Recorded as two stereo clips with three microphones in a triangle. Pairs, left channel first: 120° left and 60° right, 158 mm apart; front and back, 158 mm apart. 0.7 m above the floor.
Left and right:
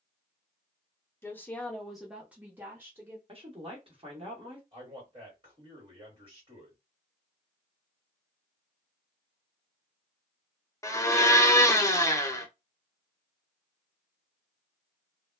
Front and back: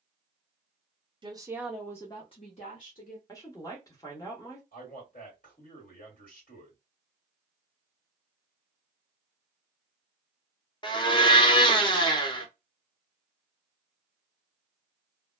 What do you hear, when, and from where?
1.2 s a woman speaking: straight behind, 0.7 m; by 3.2 s 10° left, 1.3 m
3.3 s a woman speaking: 55° right, 1.2 m
4.7 s a man speaking: 15° right, 1.5 m
10.8 s a blender: 50° left, 0.6 m